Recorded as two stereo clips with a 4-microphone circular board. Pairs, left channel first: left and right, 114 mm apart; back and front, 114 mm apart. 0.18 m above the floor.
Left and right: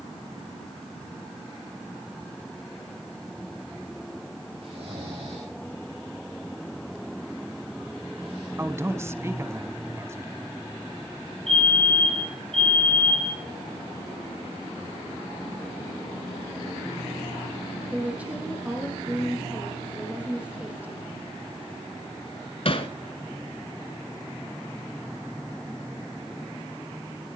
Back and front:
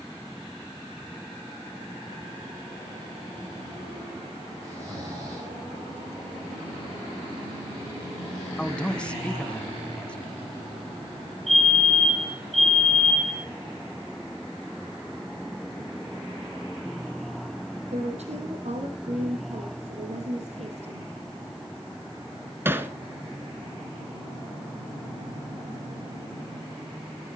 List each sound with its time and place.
4.6 s snoring: 65° right, 7.5 m
8.6 s a man speaking: 110° right, 1.1 m
11.5 s a fire alarm: 5° left, 5 m
17.9 s a woman speaking: 10° right, 5 m
22.6 s hammering: 70° left, 1.2 m